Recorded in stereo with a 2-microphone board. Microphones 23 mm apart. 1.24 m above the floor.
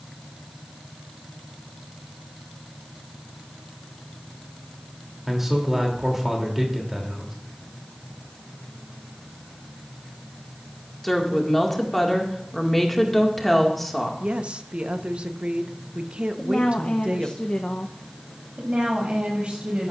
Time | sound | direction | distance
5.3 | a man speaking | 15° right (ahead or behind) | 3 m
11.0 | a woman speaking | 10° left (ahead or behind) | 2.0 m
14.2 | a woman speaking | 60° right (ahead or behind) | 1.0 m
16.4 | a woman speaking | 65° left (ahead or behind) | 0.8 m
18.6 | a woman speaking | 60° right (ahead or behind) | 7 m